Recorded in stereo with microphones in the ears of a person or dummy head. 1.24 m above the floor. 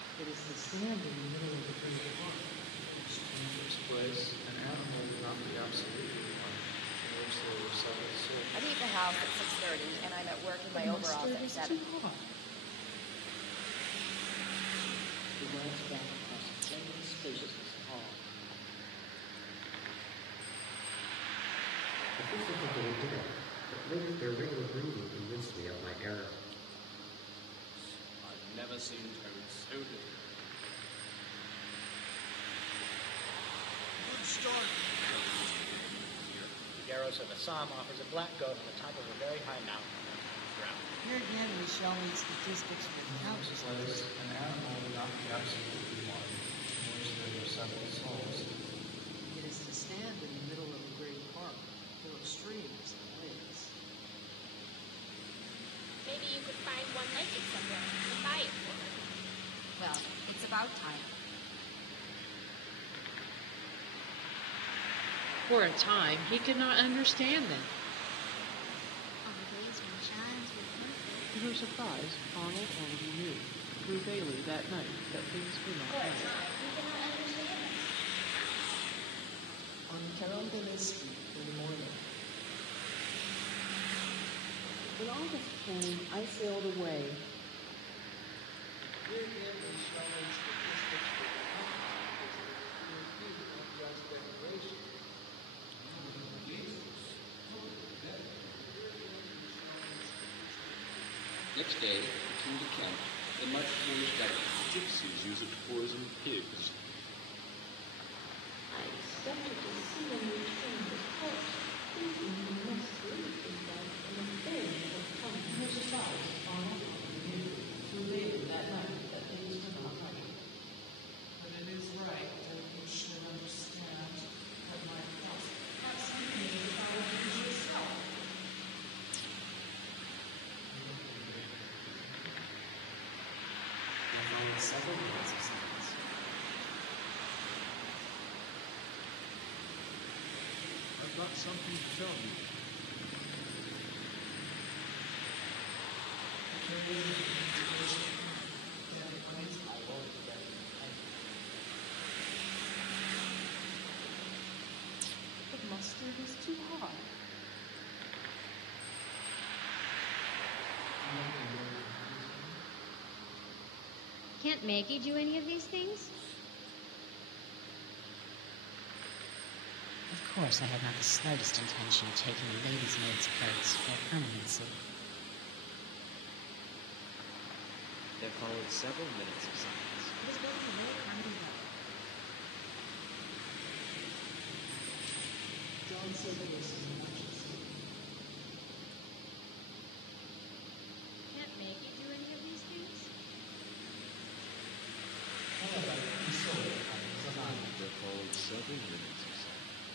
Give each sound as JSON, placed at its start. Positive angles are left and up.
{"t": 0.2, "sound": "a woman speaking", "side_deg": 15, "distance_m": 2.5}
{"t": 3.3, "sound": "a man speaking", "side_deg": 75, "distance_m": 4.0}
{"t": 8.5, "sound": "a woman speaking", "side_deg": -10, "distance_m": 1.2}
{"t": 10.7, "sound": "a woman speaking", "side_deg": 45, "distance_m": 1.2}
{"t": 15.4, "sound": "a man speaking", "side_deg": 30, "distance_m": 2.5}
{"t": 22.2, "sound": "a man speaking", "side_deg": 10, "distance_m": 4.0}
{"t": 28.2, "sound": "a man speaking", "side_deg": 0, "distance_m": 2.0}
{"t": 34.0, "sound": "a man speaking", "side_deg": 55, "distance_m": 0.7}
{"t": 36.8, "sound": "a man speaking", "side_deg": -5, "distance_m": 1.2}
{"t": 41.0, "sound": "a man speaking", "side_deg": -65, "distance_m": 1.0}
{"t": 43.0, "sound": "a man speaking", "side_deg": 5, "distance_m": 8.0}
{"t": 49.3, "sound": "a woman speaking", "side_deg": -10, "distance_m": 2.5}
{"t": 56.0, "sound": "a woman speaking", "side_deg": -10, "distance_m": 1.1}
{"t": 59.8, "sound": "a woman speaking", "side_deg": 85, "distance_m": 1.8}
{"t": 65.5, "sound": "a woman speaking", "side_deg": -55, "distance_m": 0.5}
{"t": 69.2, "sound": "a woman speaking", "side_deg": 70, "distance_m": 2.0}
{"t": 71.3, "sound": "a woman speaking", "side_deg": 0, "distance_m": 0.6}
{"t": 75.9, "sound": "a woman speaking", "side_deg": 15, "distance_m": 8.0}
{"t": 79.9, "sound": "a woman speaking", "side_deg": 25, "distance_m": 2.5}
{"t": 85.0, "sound": "a woman speaking", "side_deg": 10, "distance_m": 1.1}
{"t": 89.1, "sound": "a man speaking", "side_deg": 70, "distance_m": 4.5}
{"t": 95.7, "sound": "a man speaking", "side_deg": 60, "distance_m": 8.0}
{"t": 98.7, "sound": "a man speaking", "side_deg": 60, "distance_m": 3.0}
{"t": 101.5, "sound": "a man speaking", "side_deg": 30, "distance_m": 2.0}
{"t": 104.6, "sound": "a man speaking", "side_deg": 15, "distance_m": 1.3}
{"t": 108.7, "sound": "a woman speaking", "side_deg": 30, "distance_m": 5.5}
{"t": 115.5, "sound": "a woman speaking", "side_deg": 50, "distance_m": 7.0}
{"t": 121.4, "sound": "a woman speaking", "side_deg": 75, "distance_m": 8.5}
{"t": 125.8, "sound": "a woman speaking", "side_deg": 75, "distance_m": 6.5}
{"t": 130.7, "sound": "a man speaking", "side_deg": 75, "distance_m": 6.0}
{"t": 134.1, "sound": "a man speaking", "side_deg": 65, "distance_m": 3.0}
{"t": 141.0, "sound": "a man speaking", "side_deg": 70, "distance_m": 1.1}
{"t": 146.5, "sound": "a woman speaking", "side_deg": 85, "distance_m": 6.0}
{"t": 149.7, "sound": "a man speaking", "side_deg": -15, "distance_m": 4.0}
{"t": 155.5, "sound": "a woman speaking", "side_deg": -10, "distance_m": 2.0}
{"t": 161.0, "sound": "a man speaking", "side_deg": 50, "distance_m": 5.0}
{"t": 164.4, "sound": "a woman speaking", "side_deg": 45, "distance_m": 0.6}
{"t": 170.1, "sound": "a woman speaking", "side_deg": -55, "distance_m": 0.8}
{"t": 178.2, "sound": "a man speaking", "side_deg": 15, "distance_m": 0.8}
{"t": 180.2, "sound": "a woman speaking", "side_deg": 65, "distance_m": 1.0}
{"t": 185.9, "sound": "a woman speaking", "side_deg": 50, "distance_m": 3.5}
{"t": 191.3, "sound": "a woman speaking", "side_deg": 60, "distance_m": 0.9}
{"t": 195.6, "sound": "a man speaking", "side_deg": 0, "distance_m": 5.5}
{"t": 197.8, "sound": "a man speaking", "side_deg": 25, "distance_m": 0.8}